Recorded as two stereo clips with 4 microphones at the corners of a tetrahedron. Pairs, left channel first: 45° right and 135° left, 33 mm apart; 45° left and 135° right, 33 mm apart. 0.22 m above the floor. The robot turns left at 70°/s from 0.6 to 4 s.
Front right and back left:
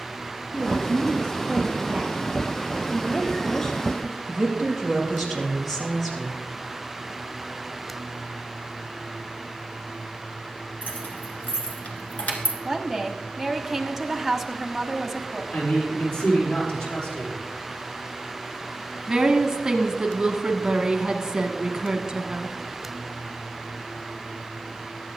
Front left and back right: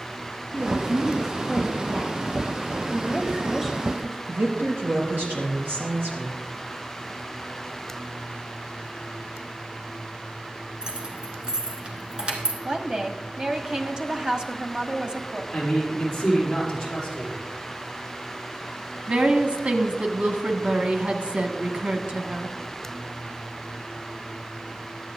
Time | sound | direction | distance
0.5 | a woman speaking | 175° right | 3.5 m
2.9 | a woman speaking | 15° left | 1.5 m
4.3 | a woman speaking | 135° right | 4 m
10.8 | keys jangling | 75° right | 2 m
12.7 | a woman speaking | 145° right | 1.2 m
15.5 | a man speaking | 30° right | 5.5 m
19.1 | a woman speaking | 160° right | 1.5 m